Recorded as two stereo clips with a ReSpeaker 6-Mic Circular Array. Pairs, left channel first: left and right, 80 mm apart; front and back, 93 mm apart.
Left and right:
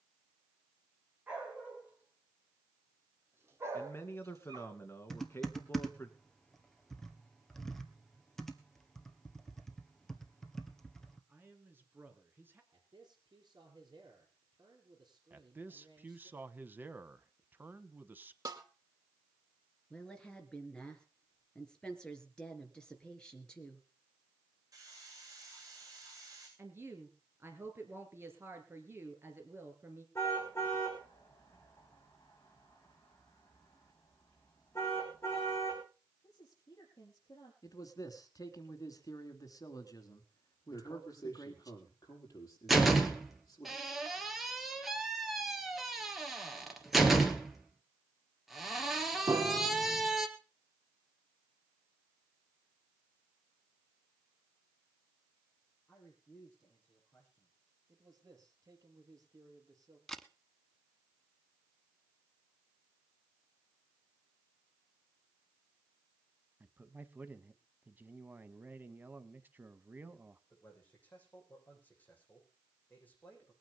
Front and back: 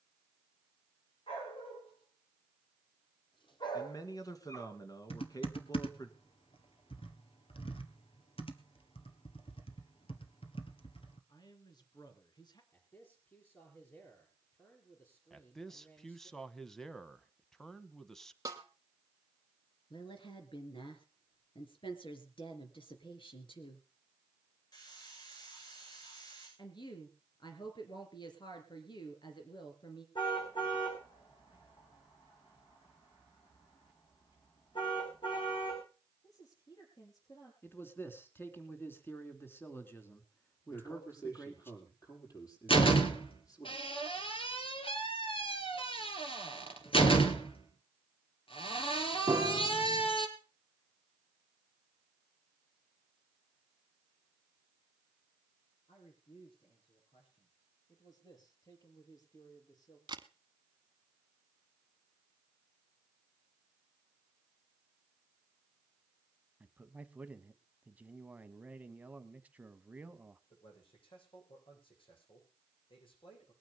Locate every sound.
1.3 s a dog barking: 15° right, 6 m; by 4.7 s 65° right, 1.6 m
3.7 s a man speaking: 35° left, 2 m
5.1 s typing on a keyboard: 5° left, 1.7 m
11.3 s a man speaking: 30° right, 3 m
12.7 s a man speaking: 60° right, 4.5 m
15.3 s a man speaking: 80° right, 1.0 m
18.4 s a snare drum: 130° right, 2.5 m
19.9 s a woman speaking: 15° left, 3.5 m
24.7 s a hiss: 40° right, 8 m
26.6 s a woman speaking: 30° right, 3 m
30.1 s a car horn: 35° left, 7 m
36.2 s a woman speaking: 45° left, 5.5 m
37.6 s a man speaking: 60° left, 2.5 m
40.7 s a man speaking: 45° left, 6.5 m
42.7 s a door slam: straight ahead, 2.5 m
49.3 s a piano: 125° right, 2 m
55.9 s a man speaking: 10° left, 8 m
57.9 s a man speaking: 45° right, 5 m
60.1 s a camera shutter: straight behind, 0.9 m
66.6 s a man speaking: 125° right, 1.1 m
70.5 s a man speaking: 20° left, 8 m